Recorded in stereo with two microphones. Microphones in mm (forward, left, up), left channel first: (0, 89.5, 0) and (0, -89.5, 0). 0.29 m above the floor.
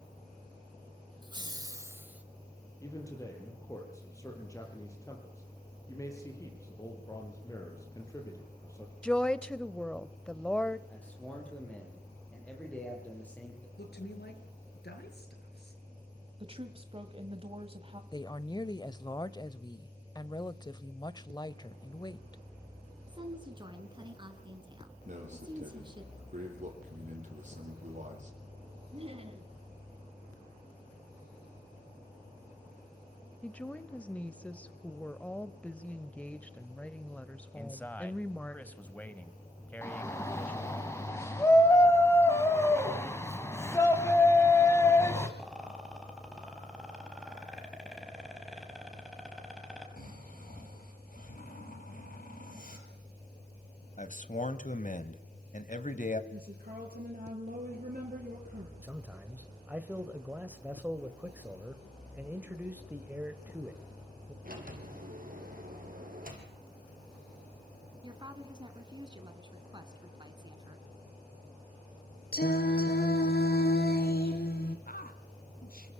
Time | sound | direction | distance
1.2 | laughter | 25° right (ahead or behind) | 1.1 m
2.8 | a man speaking | 20° left (ahead or behind) | 6.5 m
9.0 | a woman speaking | 5° left (ahead or behind) | 1.0 m
10.9 | a man speaking | 10° left (ahead or behind) | 9 m
13.8 | a woman speaking | 65° left (ahead or behind) | 5.5 m
16.4 | a woman speaking | 30° right (ahead or behind) | 1.7 m
18.1 | a woman speaking | 25° left (ahead or behind) | 0.9 m
23.1 | a woman speaking | 25° right (ahead or behind) | 4 m
25.1 | a man speaking | 45° right (ahead or behind) | 8 m
28.9 | laughter | 35° right (ahead or behind) | 3 m
33.4 | a woman speaking | 10° left (ahead or behind) | 0.9 m
37.5 | a man speaking | 10° left (ahead or behind) | 1.8 m
39.8 | a shout | 15° left (ahead or behind) | 2 m
45.4 | a rattle | centre (ahead or behind) | 5 m
50.0 | snoring | 50° left (ahead or behind) | 5.5 m
54.0 | a man speaking | 45° left (ahead or behind) | 1.7 m
56.3 | a woman speaking | 50° right (ahead or behind) | 4.5 m
58.8 | a man speaking | 10° right (ahead or behind) | 1.3 m
64.4 | a sliding door | 50° right (ahead or behind) | 5 m
68.0 | a woman speaking | 25° right (ahead or behind) | 2.5 m
72.3 | singing | 60° left (ahead or behind) | 2.5 m
74.9 | a woman speaking | 55° left (ahead or behind) | 3 m